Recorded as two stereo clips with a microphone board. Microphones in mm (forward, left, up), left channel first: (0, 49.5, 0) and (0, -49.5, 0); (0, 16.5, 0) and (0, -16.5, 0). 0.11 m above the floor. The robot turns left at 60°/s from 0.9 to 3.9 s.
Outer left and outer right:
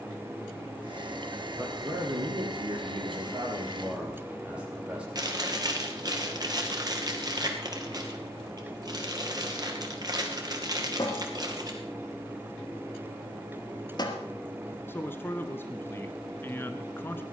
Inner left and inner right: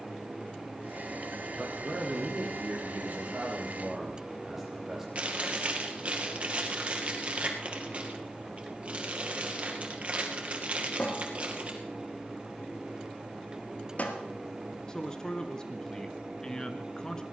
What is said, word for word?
But wherever we need to be, the travel is more uh, best. So his toilet was complete, and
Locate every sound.
1.6 s a man speaking: 30° right, 4 m; by 5.0 s 170° right, 4 m
5.2 s chewing: 40° right (ahead or behind), 2 m
11.0 s a cupboard door: 45° left (ahead or behind), 1.6 m
14.9 s a man speaking: 20° left (ahead or behind), 1.1 m